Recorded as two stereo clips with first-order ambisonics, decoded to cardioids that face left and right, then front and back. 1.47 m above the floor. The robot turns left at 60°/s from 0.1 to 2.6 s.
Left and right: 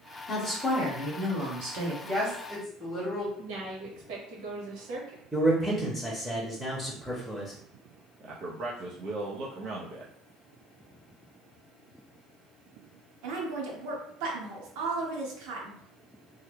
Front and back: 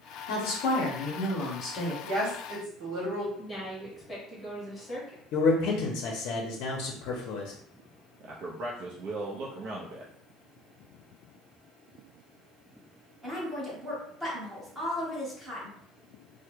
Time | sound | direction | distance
0.3 | a woman speaking | 15° left | 1.3 m
2.0 | a woman speaking | 165° right | 1.0 m
3.4 | a woman speaking | 80° right | 1.3 m
5.3 | a man speaking | straight ahead | 0.6 m
8.2 | a man speaking | 140° right | 0.5 m
13.2 | a woman speaking | 100° right | 1.2 m